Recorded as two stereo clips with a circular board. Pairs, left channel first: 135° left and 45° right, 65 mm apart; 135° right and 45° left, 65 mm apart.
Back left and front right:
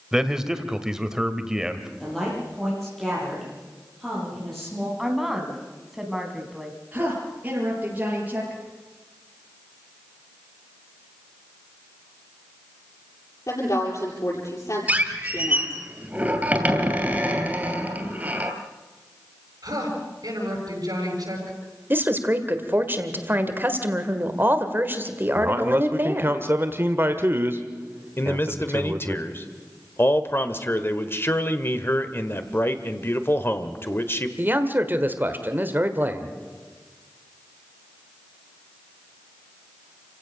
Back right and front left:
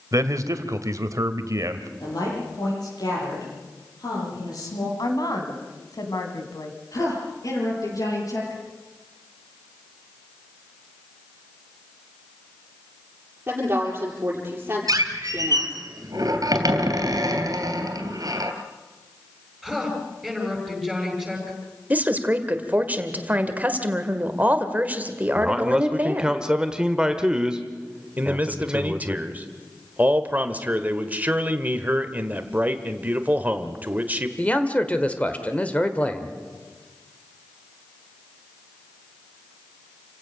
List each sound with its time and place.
0.1 s a man speaking: 35° left, 1.5 m
2.0 s a woman speaking: 140° right, 9.5 m
5.0 s a woman speaking: 130° right, 3 m
6.9 s a woman speaking: 110° right, 9 m
13.5 s a woman speaking: 105° left, 8.5 m
14.9 s a squeak: 20° left, 2.5 m
19.6 s a woman speaking: 50° right, 7.5 m
21.9 s a woman speaking: 10° right, 1.7 m
25.4 s a man speaking: 25° right, 1.2 m
28.2 s a man speaking: 100° left, 1.3 m
34.4 s a man speaking: 80° right, 1.4 m